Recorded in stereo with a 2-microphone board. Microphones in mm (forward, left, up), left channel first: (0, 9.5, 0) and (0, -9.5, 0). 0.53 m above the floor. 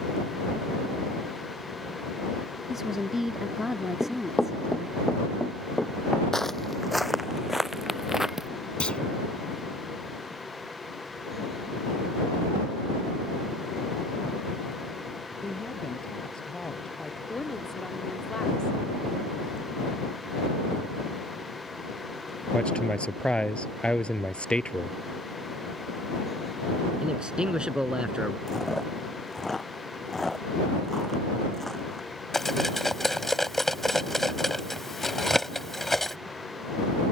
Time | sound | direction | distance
2.7 | a woman speaking | 20° right (ahead or behind) | ?
4.0 | running footsteps | 60° left (ahead or behind) | ?
6.3 | footsteps | 25° left (ahead or behind) | ?
8.8 | a clunk | 75° left (ahead or behind) | ?
15.4 | a woman speaking | 55° left (ahead or behind) | ?
17.3 | a woman speaking | 35° left (ahead or behind) | ?
22.5 | a man speaking | 80° left | ?
27.0 | a man speaking | 55° right (ahead or behind) | ?
28.5 | chewing | 20° left (ahead or behind) | ?
32.3 | cutlery clinking | 15° left (ahead or behind) | ?